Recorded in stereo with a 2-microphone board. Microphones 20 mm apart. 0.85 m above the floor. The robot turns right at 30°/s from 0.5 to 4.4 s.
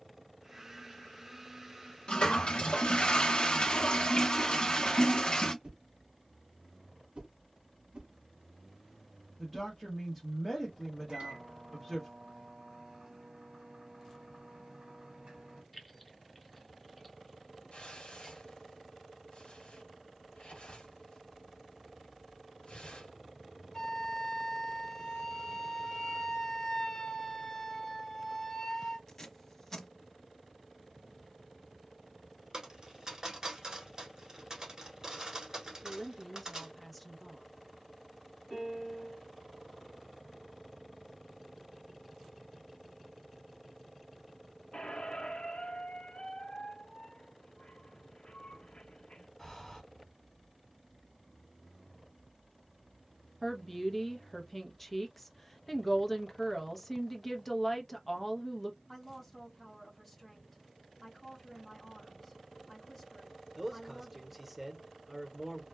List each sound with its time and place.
2.1 s a toilet flushing: 55° left, 0.7 m; by 5.5 s 125° left, 0.7 m
5.6 s a whoosh: 60° right (ahead or behind), 1.1 m
9.4 s a woman speaking: centre (ahead or behind), 1.0 m
11.1 s a microwave: 55° right (ahead or behind), 1.3 m
15.7 s keys jangling: centre (ahead or behind), 0.5 m
17.7 s a whoosh: 75° left (ahead or behind), 1.2 m
23.7 s a flute: 30° left (ahead or behind), 1.0 m
29.1 s tape being pulled: 25° left (ahead or behind), 0.8 m
32.5 s a dropped coin: 35° right (ahead or behind), 1.1 m
35.8 s a woman speaking: 5° left (ahead or behind), 0.6 m
38.5 s a piano: 15° left (ahead or behind), 1.5 m
44.7 s a squeak: 65° left (ahead or behind), 0.6 m
49.4 s breathing: 15° left (ahead or behind), 1.5 m
53.4 s a woman speaking: 10° left (ahead or behind), 0.6 m
58.9 s a woman speaking: centre (ahead or behind), 1.3 m
63.6 s a man speaking: 10° right (ahead or behind), 0.8 m